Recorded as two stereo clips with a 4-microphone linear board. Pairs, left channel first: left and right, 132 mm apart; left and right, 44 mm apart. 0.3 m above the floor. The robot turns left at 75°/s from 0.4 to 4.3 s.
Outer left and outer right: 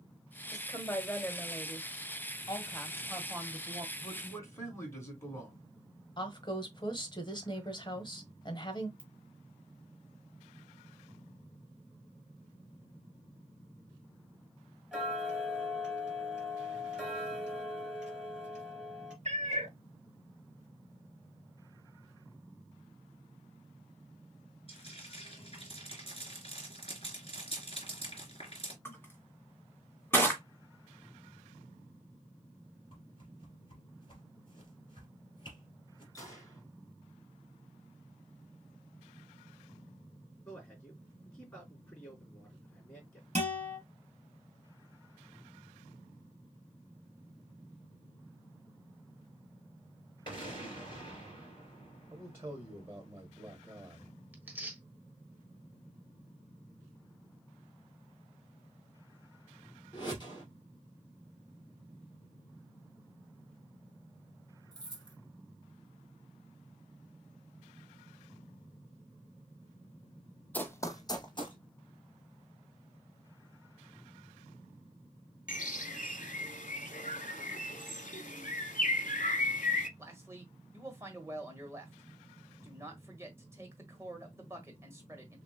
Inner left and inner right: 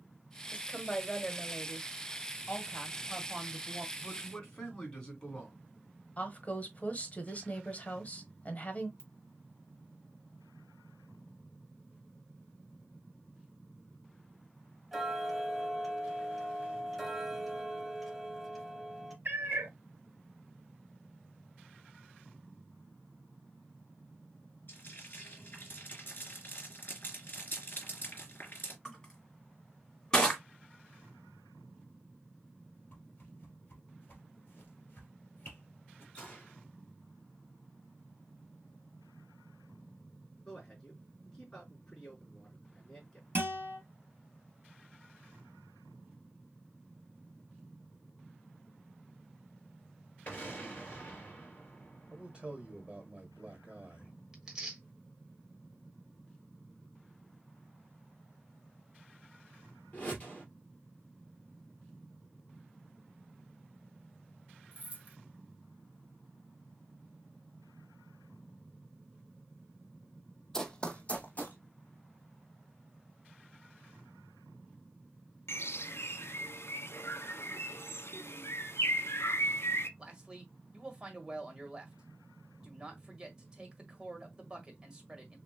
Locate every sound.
0.5 s a woman speaking: 75° left, 1.5 m; by 1.9 s 25° right, 1.5 m
2.5 s a woman speaking: 45° left, 1.4 m; by 3.9 s 60° right, 1.4 m
4.0 s a man speaking: 40° left (ahead or behind), 3 m; by 5.7 s 20° left (ahead or behind), 3 m
6.2 s a woman speaking: 35° left (ahead or behind), 1.2 m
9.0 s a ringtone: 15° left (ahead or behind), 1.9 m
14.9 s ticking: 5° right (ahead or behind), 1.9 m
19.2 s a cat meowing: 55° right (ahead or behind), 1.0 m
24.7 s frying: 45° left (ahead or behind), 3.5 m
28.9 s crushing: 15° left (ahead or behind), 1.8 m
32.9 s a whoosh: 40° left (ahead or behind), 2.5 m
36.1 s a gunshot: 25° left (ahead or behind), 2.5 m
40.5 s a man speaking: 15° left (ahead or behind), 3.5 m
43.4 s a guitar: 50° right (ahead or behind), 3 m
50.3 s an explosion: 40° left (ahead or behind), 3 m
52.1 s a man speaking: 20° right (ahead or behind), 1.6 m
54.3 s tearing paper: 10° right (ahead or behind), 1.3 m
59.9 s a whoosh: 35° left (ahead or behind), 3 m
64.7 s keys jangling: 35° right (ahead or behind), 0.9 m
70.5 s running footsteps: 10° left (ahead or behind), 0.7 m; by 71.6 s 40° left (ahead or behind), 1.3 m
75.5 s a bird: 80° left, 0.7 m
80.0 s a man speaking: 20° right (ahead or behind), 1.4 m